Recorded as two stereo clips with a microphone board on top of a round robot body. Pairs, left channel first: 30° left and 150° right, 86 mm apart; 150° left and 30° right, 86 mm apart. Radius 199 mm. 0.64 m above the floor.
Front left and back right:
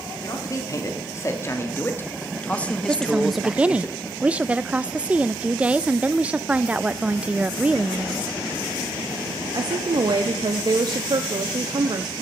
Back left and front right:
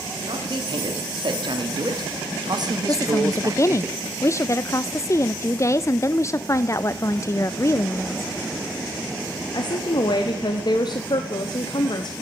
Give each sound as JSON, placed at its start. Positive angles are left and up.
{"t": 0.2, "sound": "a man speaking", "azimuth_deg": -15, "distance_m": 3.0}
{"t": 2.9, "sound": "a woman speaking", "azimuth_deg": 145, "distance_m": 0.6}
{"t": 9.5, "sound": "a woman speaking", "azimuth_deg": 175, "distance_m": 1.0}